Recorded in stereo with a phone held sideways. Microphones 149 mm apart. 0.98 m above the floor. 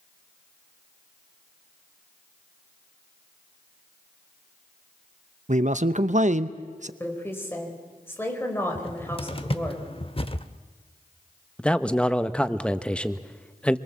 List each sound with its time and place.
5.5 s a man speaking: 55° right (ahead or behind), 0.8 m
7.0 s a woman speaking: 15° left (ahead or behind), 4.5 m
8.8 s a cupboard door: 40° left (ahead or behind), 0.9 m
11.6 s a man speaking: 5° left (ahead or behind), 0.9 m